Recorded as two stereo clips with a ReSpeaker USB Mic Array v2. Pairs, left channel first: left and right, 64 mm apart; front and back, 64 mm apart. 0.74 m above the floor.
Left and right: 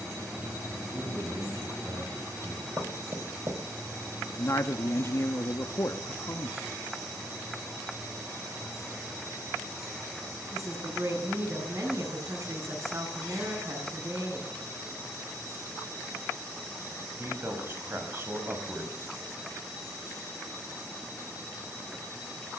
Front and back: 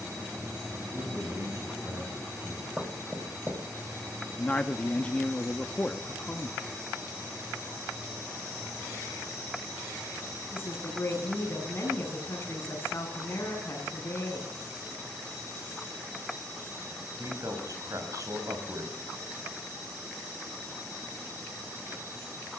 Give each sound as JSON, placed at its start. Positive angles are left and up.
{"t": 0.9, "sound": "a man speaking", "azimuth_deg": -115, "distance_m": 9.5}
{"t": 2.8, "sound": "knocking", "azimuth_deg": -125, "distance_m": 3.0}
{"t": 4.4, "sound": "a man speaking", "azimuth_deg": 65, "distance_m": 0.9}
{"t": 10.5, "sound": "a woman speaking", "azimuth_deg": -55, "distance_m": 7.0}
{"t": 17.2, "sound": "a man speaking", "azimuth_deg": -145, "distance_m": 5.5}